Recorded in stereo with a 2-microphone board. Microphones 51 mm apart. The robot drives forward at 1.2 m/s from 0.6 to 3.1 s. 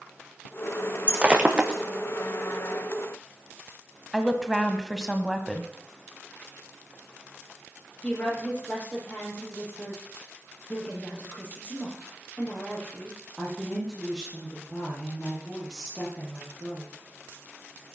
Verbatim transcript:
I looked round for some weapon. He rubbed his flaccid hands and whispered, "You'll get out quickly tomorrow, and I'll help you." I began to wish them goodbye, and my voice stuck in my throat.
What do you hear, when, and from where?
1.1 s breaking glass: 30° right (ahead or behind), 1.5 m; by 1.8 s 20° right (ahead or behind), 2.5 m
4.1 s a woman speaking: centre (ahead or behind), 1.5 m
8.0 s a woman speaking: 25° left (ahead or behind), 7 m
13.4 s a woman speaking: 5° left (ahead or behind), 8 m